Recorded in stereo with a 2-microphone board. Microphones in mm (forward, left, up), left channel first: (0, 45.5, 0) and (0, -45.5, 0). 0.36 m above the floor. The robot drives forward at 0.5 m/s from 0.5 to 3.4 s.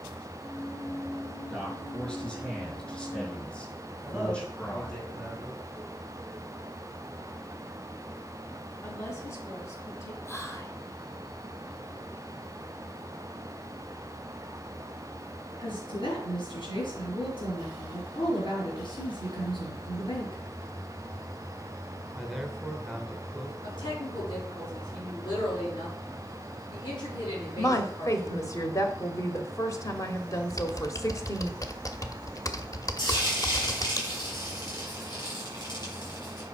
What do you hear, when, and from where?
1.5 s a man speaking: 10° left (ahead or behind), 6 m; by 5.0 s 15° left (ahead or behind), 5.5 m
4.0 s a man speaking: 15° left (ahead or behind), 2.5 m
8.8 s a woman speaking: 35° left (ahead or behind), 3 m
10.2 s whispering: 30° left (ahead or behind), 2.0 m
15.6 s a woman speaking: 70° left (ahead or behind), 5.5 m
22.1 s a man speaking: 5° right (ahead or behind), 1.2 m
23.6 s a woman speaking: 60° left (ahead or behind), 5.5 m
27.6 s a woman speaking: 35° left (ahead or behind), 1.3 m
30.5 s typing on a keyboard: 40° left (ahead or behind), 0.8 m
33.0 s frying: 55° left (ahead or behind), 5.5 m